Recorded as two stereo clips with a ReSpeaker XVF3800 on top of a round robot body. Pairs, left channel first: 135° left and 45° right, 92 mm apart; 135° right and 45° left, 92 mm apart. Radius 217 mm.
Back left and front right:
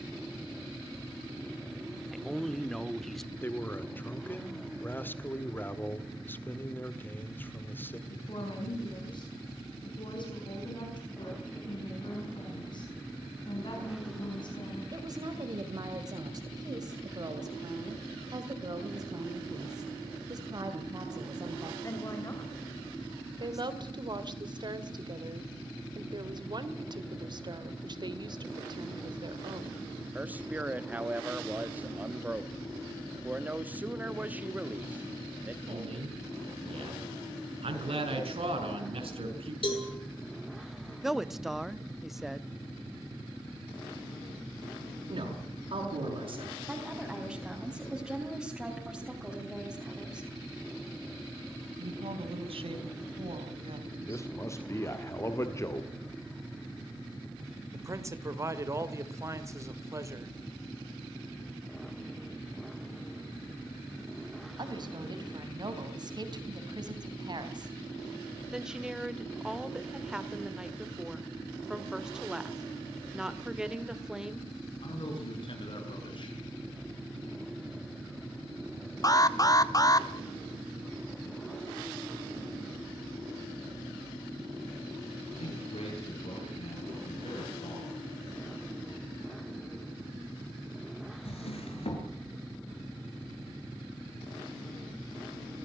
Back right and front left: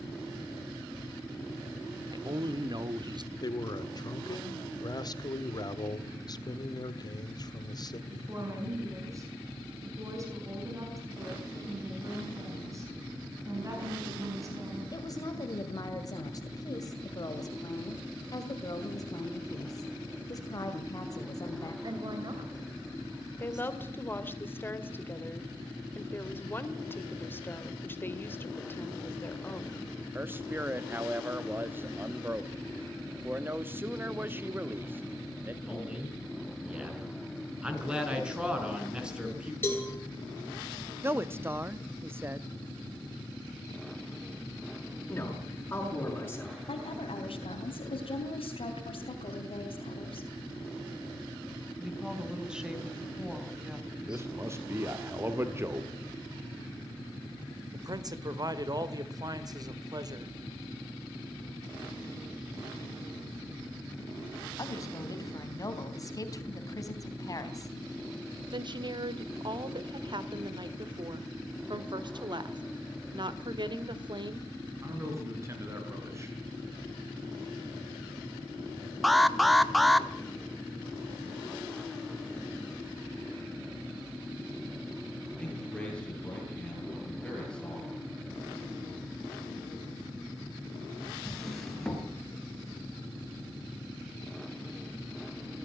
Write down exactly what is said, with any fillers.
I only know he's... They were a drunken, rascally rabble, spending their gains from the city. For many years, the boys were old enough to work in neighboring families, and that made him his family. It was not that he admired so much the piece the girl was playing, as the girl who was playing the piece. His pride in Patsy was unbounded. And why not? They loved to watch the stars together, and there was one particular star which they used to pretend was their own. Her spirit, however, was unbroken, for no sooner was she released than... Oh, yeah. I'm glad I trod on Hester Peak. Go it, Star, he said. No, I'll bore myself. Like other Irish garments, it was generally striped or speckled in various colors. You called a little shape of the floor, yeah. This must be a hell of a joke. The prince had provided all the appliances of pleasure. Others voted for a noble escaped from the prisons of Paris. Then she narrated all that had happened the night before, from first to last, not forgetting the flame. I don't know if you attend to that rubbish. Being praised as welcome now will be very solemn.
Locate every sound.
2.1 s a man speaking: 50° left, 1.4 m
3.4 s a man speaking: 160° right, 1.9 m
8.1 s a woman speaking: 100° left, 6.5 m
14.9 s a woman speaking: 90° right, 2.5 m
21.8 s a woman speaking: 80° left, 3 m
23.4 s a woman speaking: 70° right, 2.5 m
30.1 s a man speaking: 10° left, 1.1 m
35.6 s a man speaking: 35° right, 5.5 m
39.6 s a cowbell: 160° left, 9.5 m
41.0 s a man speaking: 35° left, 0.9 m
45.1 s a man speaking: 65° right, 6.5 m
46.7 s a woman speaking: 125° right, 3.5 m
51.8 s a woman speaking: 35° right, 4 m
54.1 s a man speaking: 90° left, 1.9 m
57.7 s a man speaking: 10° left, 2 m
64.6 s a woman speaking: 85° right, 3.5 m
68.5 s a woman speaking: 35° left, 2.0 m
74.8 s a man speaking: 105° left, 6.5 m
79.0 s an alarm: 135° left, 1.5 m
85.4 s a man speaking: 145° left, 9 m
91.2 s a drawer: 140° left, 4 m